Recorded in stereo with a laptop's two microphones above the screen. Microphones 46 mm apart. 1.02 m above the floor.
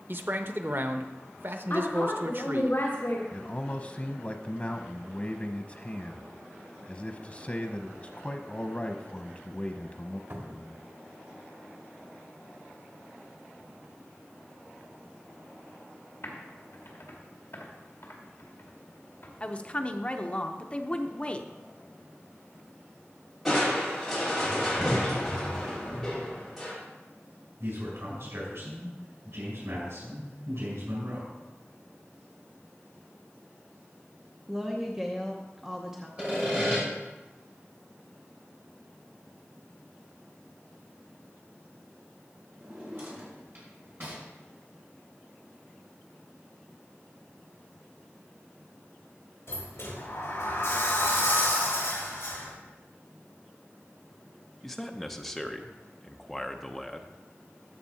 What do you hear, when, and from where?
0.1 s a man speaking: 45° right (ahead or behind), 0.7 m
1.7 s a woman speaking: 50° left (ahead or behind), 1.6 m
3.3 s a man speaking: 30° left (ahead or behind), 0.7 m
10.3 s a cupboard door: 70° right (ahead or behind), 1.9 m
16.2 s typing on a keyboard: 55° left (ahead or behind), 2 m
19.4 s a woman speaking: 25° left (ahead or behind), 0.7 m
23.4 s crushing: centre (ahead or behind), 3 m
27.6 s a man speaking: 75° right (ahead or behind), 6 m
34.5 s a woman speaking: 10° right (ahead or behind), 0.8 m
36.2 s sawing: 30° right (ahead or behind), 5.5 m
42.6 s a drawer: 55° right (ahead or behind), 4.5 m
49.5 s a sliding door: 60° left (ahead or behind), 3.5 m
54.6 s a man speaking: 5° left (ahead or behind), 0.7 m